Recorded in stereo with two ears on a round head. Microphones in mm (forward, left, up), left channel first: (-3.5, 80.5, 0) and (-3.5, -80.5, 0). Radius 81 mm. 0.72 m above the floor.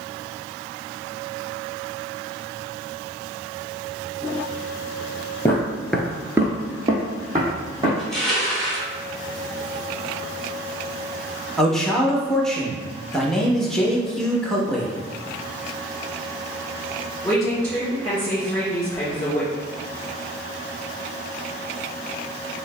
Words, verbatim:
O child of fortune, thy name is J Q Coakley. We take two and see three newspapers a week.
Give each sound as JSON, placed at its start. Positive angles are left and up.
{"t": 5.5, "sound": "footsteps", "side_deg": 15, "distance_m": 1.0}
{"t": 8.0, "sound": "crushing", "side_deg": 0, "distance_m": 1.2}
{"t": 11.6, "sound": "a man speaking", "side_deg": 0, "distance_m": 0.7}
{"t": 17.2, "sound": "a woman speaking", "side_deg": 10, "distance_m": 1.5}